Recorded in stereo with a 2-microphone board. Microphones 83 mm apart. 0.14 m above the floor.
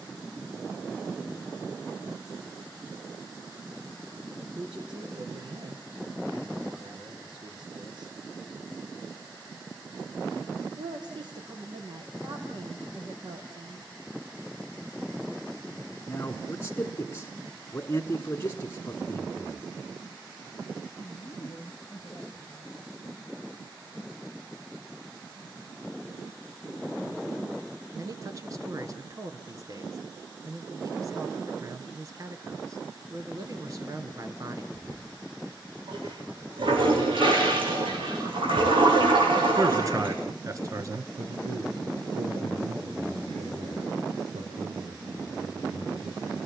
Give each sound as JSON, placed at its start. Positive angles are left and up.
{"t": 4.5, "sound": "a man speaking", "side_deg": -60, "distance_m": 3.5}
{"t": 10.8, "sound": "a woman speaking", "side_deg": -60, "distance_m": 6.5}
{"t": 16.1, "sound": "a man speaking", "side_deg": 30, "distance_m": 1.3}
{"t": 21.0, "sound": "a woman speaking", "side_deg": 40, "distance_m": 2.0}
{"t": 27.9, "sound": "a man speaking", "side_deg": -40, "distance_m": 1.8}
{"t": 34.7, "sound": "a toilet flushing", "side_deg": -80, "distance_m": 6.0}
{"t": 39.6, "sound": "a man speaking", "side_deg": -40, "distance_m": 1.8}
{"t": 41.2, "sound": "a man speaking", "side_deg": -65, "distance_m": 6.0}